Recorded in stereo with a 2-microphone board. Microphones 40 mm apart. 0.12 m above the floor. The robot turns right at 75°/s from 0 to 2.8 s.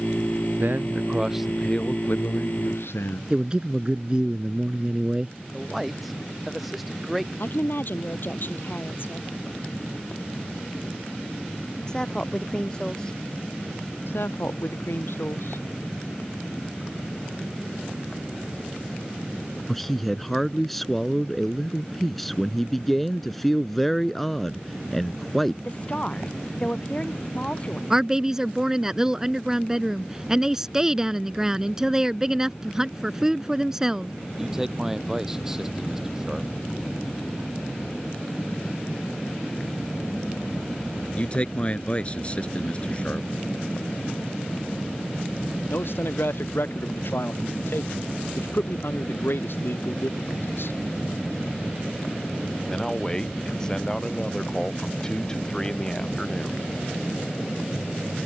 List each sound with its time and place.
0.6 s a man speaking: 70° right; by 3.2 s 100° left
3.3 s a man speaking: 25° right (ahead or behind)
5.5 s a man speaking: centre (ahead or behind)
7.4 s a woman speaking: 60° left (ahead or behind)
11.9 s a woman speaking: 20° left (ahead or behind)
14.1 s a woman speaking: 70° left (ahead or behind)
19.7 s a man speaking: 5° left (ahead or behind)
25.6 s a woman speaking: 30° left (ahead or behind)
27.9 s a woman speaking: 15° right (ahead or behind)
34.4 s a man speaking: 10° right (ahead or behind)
41.2 s a man speaking: 35° left (ahead or behind)
45.7 s a man speaking: 65° left (ahead or behind)
52.7 s a man speaking: 20° left (ahead or behind)